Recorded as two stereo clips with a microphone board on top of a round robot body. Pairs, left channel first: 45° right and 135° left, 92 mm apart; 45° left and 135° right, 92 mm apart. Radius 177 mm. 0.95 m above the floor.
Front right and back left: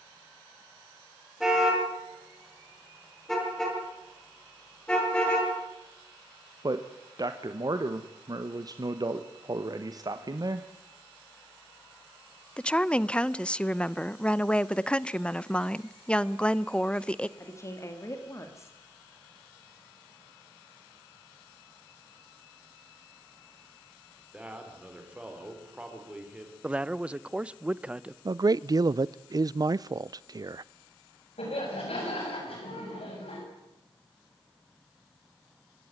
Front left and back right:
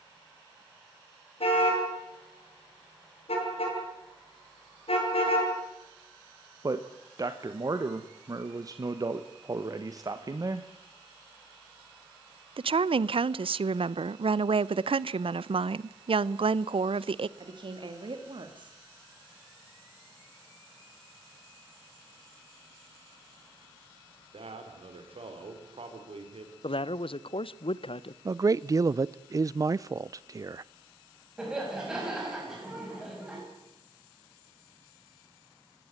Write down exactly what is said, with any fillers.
But Doctor Mortimer was no doubt already stopping there. The charming countess, you remember, ran away with a countryman of mine, young Glencore of the... I became angry at once. That, another fellow, probably hit... The latter was a coarse woodcut. A great deal of it is my fault, dear.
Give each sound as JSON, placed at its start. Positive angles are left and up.
{"t": 1.4, "sound": "a car horn", "azimuth_deg": 50, "distance_m": 8.0}
{"t": 6.6, "sound": "a man speaking", "azimuth_deg": 180, "distance_m": 1.4}
{"t": 12.6, "sound": "a woman speaking", "azimuth_deg": -125, "distance_m": 0.8}
{"t": 17.4, "sound": "a woman speaking", "azimuth_deg": -105, "distance_m": 2.5}
{"t": 24.2, "sound": "a man speaking", "azimuth_deg": -145, "distance_m": 4.5}
{"t": 26.6, "sound": "a man speaking", "azimuth_deg": 55, "distance_m": 0.8}
{"t": 28.2, "sound": "a man speaking", "azimuth_deg": 180, "distance_m": 0.6}
{"t": 31.4, "sound": "laughter", "azimuth_deg": -50, "distance_m": 7.0}